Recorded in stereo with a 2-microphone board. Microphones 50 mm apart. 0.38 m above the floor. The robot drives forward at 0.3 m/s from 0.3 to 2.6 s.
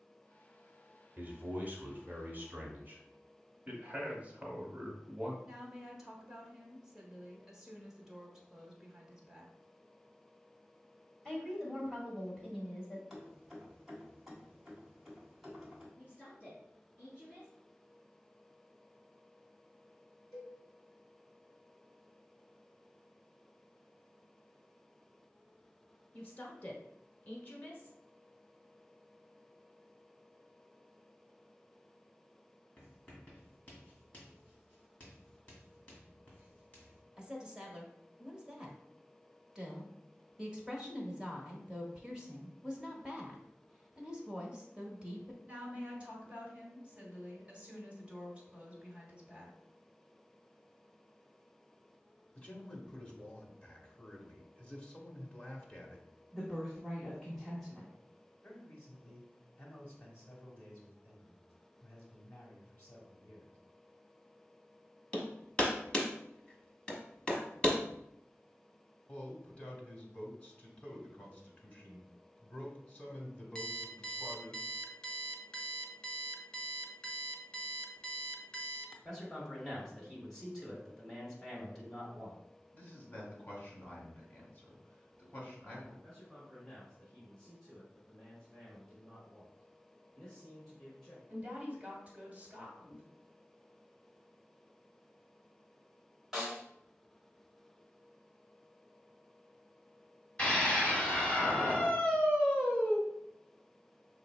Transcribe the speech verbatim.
His voice was very strange. It has, however, one... Now may I talk about him? Said Lily, as soon as the door was closed behind his back. I agree the more probable opinion is that... We stopped it. Ain't you, miss? You've stopped it. Ain't you, miss? I said to Sadler, "What is that?" Still, the expression of his eye, though piercing, was not bad, and his voice, though deep... Now may I talk about him? Said Lily, as soon as the door was closed behind his back. The gentleman put his wallet back hurriedly, as if someone had laughed at it. The birthright of contentment. Very recently, M O spent several days with Ellen, who has been married for several years. Hull put out his boats to tow the Constitution. Brooke summoned the boats of the squadron. Professor Bumper announced that he would see to it that the man's family did not want him. This is then the question I am to answer. The question I... Professor Bumper announced that he would see to it that the man's family did not want him. And this seemed to be rejected. And Daddy's got to go to Scotland.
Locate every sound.
1.2 s a man speaking: 35° right (ahead or behind), 1.3 m
3.7 s a man speaking: 25° right (ahead or behind), 1.1 m
5.5 s a woman speaking: 10° right (ahead or behind), 1.0 m
11.2 s a woman speaking: 15° left (ahead or behind), 1.9 m
13.1 s keys jangling: centre (ahead or behind), 1.3 m
16.0 s a woman speaking: 35° left (ahead or behind), 2.5 m
20.3 s a cowbell: 5° left (ahead or behind), 2 m
26.1 s a woman speaking: 40° left (ahead or behind), 1.0 m
32.8 s writing: 35° left (ahead or behind), 1.9 m
37.2 s a woman speaking: 15° right (ahead or behind), 1.0 m
39.5 s a woman speaking: 15° right (ahead or behind), 1.0 m
45.5 s a woman speaking: 20° right (ahead or behind), 1.6 m
52.4 s a man speaking: 25° left (ahead or behind), 1.1 m
56.3 s a woman speaking: 5° left (ahead or behind), 1.1 m
58.4 s a man speaking: 30° left (ahead or behind), 1.2 m
65.1 s hammering: 20° left (ahead or behind), 0.8 m
69.1 s a man speaking: 35° left (ahead or behind), 1.2 m
73.5 s an alarm clock: 15° left (ahead or behind), 0.6 m
79.0 s a man speaking: 10° left (ahead or behind), 1.7 m
82.7 s a man speaking: 35° left (ahead or behind), 1.7 m
86.0 s a man speaking: 5° left (ahead or behind), 1.5 m
91.3 s a woman speaking: 25° right (ahead or behind), 1.5 m
96.3 s a snare drum: 5° right (ahead or behind), 1.3 m
100.4 s a scream: 20° left (ahead or behind), 1.6 m